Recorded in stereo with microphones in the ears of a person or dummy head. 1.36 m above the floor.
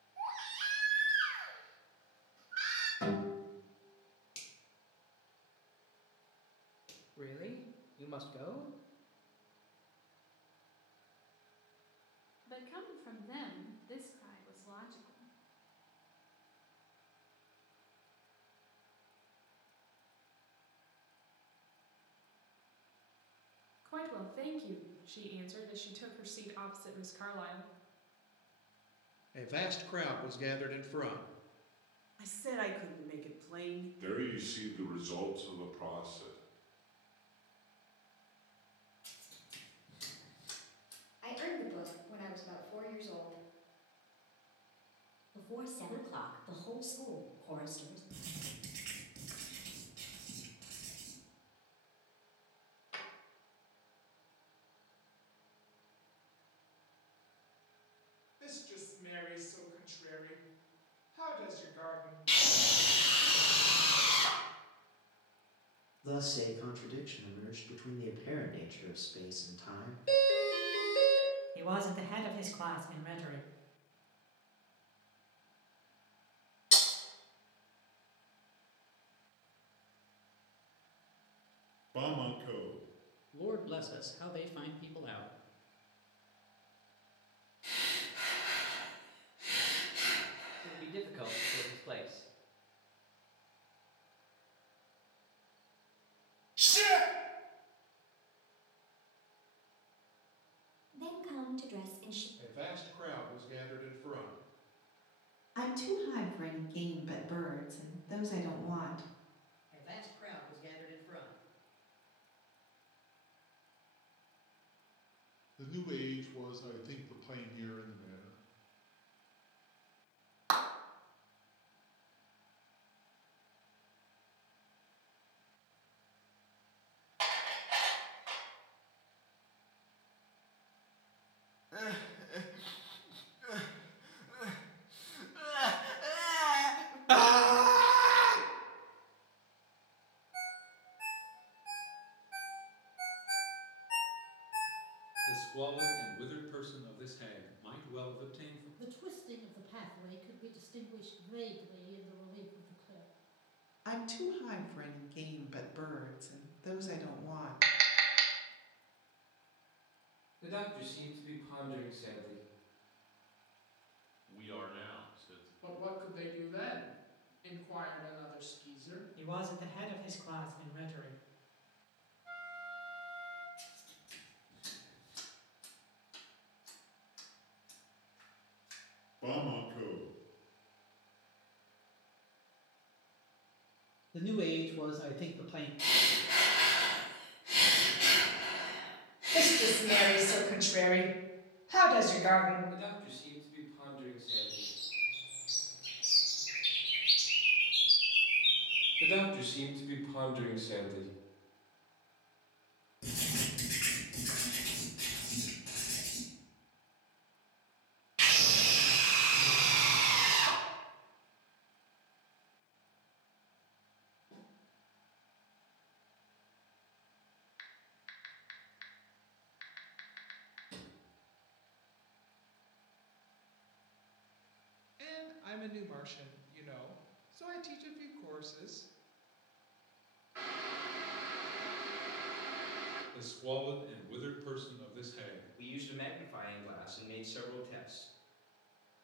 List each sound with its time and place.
0.2 s a baby crying: 50° right (ahead or behind), 0.8 m
3.0 s a guitar: 70° left (ahead or behind), 2 m
4.3 s a finger snap: 55° left (ahead or behind), 1.7 m
7.2 s a man speaking: 20° left (ahead or behind), 0.6 m
12.5 s a woman speaking: 15° left (ahead or behind), 0.7 m
23.9 s a woman speaking: 75° right (ahead or behind), 0.7 m
29.3 s a man speaking: 50° left (ahead or behind), 0.5 m
32.2 s a woman speaking: 65° right (ahead or behind), 0.6 m
34.0 s a man speaking: 50° right (ahead or behind), 1.4 m
39.0 s footsteps: 15° left (ahead or behind), 1.7 m; by 42.0 s 60° left (ahead or behind), 3 m
41.2 s a woman speaking: 65° left (ahead or behind), 1.6 m
45.3 s a woman speaking: 50° left (ahead or behind), 1.8 m
48.1 s writing: 50° right (ahead or behind), 1.5 m
52.9 s a drawer: 35° left (ahead or behind), 0.9 m
58.4 s a woman speaking: 70° left (ahead or behind), 1.7 m
62.3 s a scream: 30° left (ahead or behind), 0.9 m
66.0 s a man speaking: 80° left, 1.7 m
70.1 s a doorbell: 45° left (ahead or behind), 1.3 m
71.5 s a man speaking: 50° right (ahead or behind), 0.8 m
76.7 s breaking glass: 30° left (ahead or behind), 1.5 m
81.9 s a man speaking: 65° right (ahead or behind), 0.8 m
83.3 s a man speaking: 60° left (ahead or behind), 0.6 m
87.6 s breathing: 55° left (ahead or behind), 1.9 m
90.6 s a man speaking: 10° right (ahead or behind), 0.5 m
96.6 s a shout: 20° right (ahead or behind), 0.7 m
100.9 s a woman speaking: 55° right (ahead or behind), 1.4 m
102.4 s a man speaking: 40° right (ahead or behind), 1.5 m
105.5 s a woman speaking: 75° left (ahead or behind), 2 m
109.7 s a man speaking: 65° left (ahead or behind), 2.0 m
115.6 s a man speaking: 20° left (ahead or behind), 0.7 m
120.5 s a clap: 75° right (ahead or behind), 1.0 m
127.2 s dishes clattering: 40° right (ahead or behind), 1.2 m
131.7 s crying: 5° left (ahead or behind), 0.6 m
137.1 s a scream: 80° right, 0.7 m
140.3 s a ringtone: 15° right (ahead or behind), 0.8 m
143.3 s a ringtone: 25° left (ahead or behind), 0.5 m
145.3 s a man speaking: 70° left (ahead or behind), 1.1 m
148.8 s a man speaking: 80° right, 1.1 m
153.8 s a woman speaking: 65° left (ahead or behind), 0.7 m
157.6 s tapping: 60° right (ahead or behind), 0.6 m
160.4 s a man speaking: 80° left, 2 m
164.3 s a man speaking: centre (ahead or behind), 0.6 m
165.6 s a woman speaking: 70° left (ahead or behind), 1.6 m
169.2 s a man speaking: 60° left (ahead or behind), 1.7 m
172.2 s a flute: 5° left (ahead or behind), 1.0 m
173.6 s footsteps: 45° left (ahead or behind), 1.8 m; by 178.8 s 70° left (ahead or behind), 4.5 m
179.2 s a man speaking: 80° left, 1.8 m
184.1 s a man speaking: 35° left (ahead or behind), 0.6 m
185.8 s breathing: 55° left (ahead or behind), 1.9 m
189.3 s a woman speaking: 20° left (ahead or behind), 1.3 m
192.7 s a man speaking: 50° left (ahead or behind), 1.9 m
194.3 s a bird: 50° left (ahead or behind), 2.0 m
199.0 s a man speaking: 65° left (ahead or behind), 1.5 m
203.0 s writing: 60° left (ahead or behind), 1.9 m
208.2 s a scream: 75° right (ahead or behind), 1.2 m
214.3 s a snare drum: 40° left (ahead or behind), 1.9 m
217.6 s typing on a keyboard: 65° left (ahead or behind), 0.5 m
220.7 s a drawer: 45° right (ahead or behind), 0.9 m
225.0 s a woman speaking: 50° right (ahead or behind), 0.7 m
230.3 s boiling: 15° right (ahead or behind), 0.9 m
233.1 s a man speaking: 30° right (ahead or behind), 1.1 m
235.6 s a man speaking: 75° left (ahead or behind), 1.6 m